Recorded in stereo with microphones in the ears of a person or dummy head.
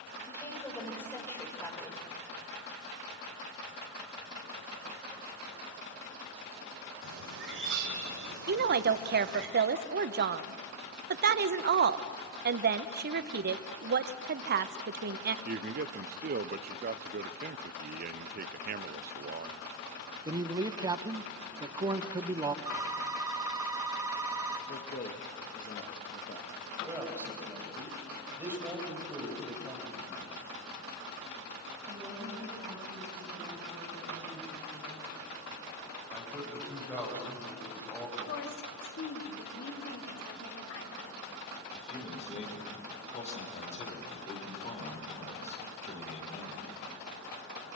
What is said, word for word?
Penso che non sia stato You know I don't care for Phyllis or John. But that isn't all. And then she repeated what had passed between Aunt... You can get them still, but you've got to go to Kankakee and take the hammerless along. Can you believe, Captain, that Corinth could be lost? Okay. Well, this won't include the company. I put the two dollars into all the... Humans later also considered the big farm plants during the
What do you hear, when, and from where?
0.2 s a woman speaking: 10° left (ahead or behind), 6 m
7.0 s a bird: 65° right (ahead or behind), 4 m
8.5 s a woman speaking: 50° right (ahead or behind), 0.9 m
15.4 s a man speaking: 40° right (ahead or behind), 0.5 m
20.2 s a man speaking: 20° right (ahead or behind), 0.8 m
22.6 s a phone ringing: 15° right (ahead or behind), 1.6 m
24.7 s a man speaking: 45° left (ahead or behind), 2 m
26.8 s a man speaking: 15° right (ahead or behind), 6 m
31.9 s a woman speaking: 20° right (ahead or behind), 7.5 m
36.1 s a man speaking: 5° left (ahead or behind), 6.5 m
38.2 s a woman speaking: 70° left (ahead or behind), 3.5 m
41.8 s a man speaking: 35° left (ahead or behind), 4.5 m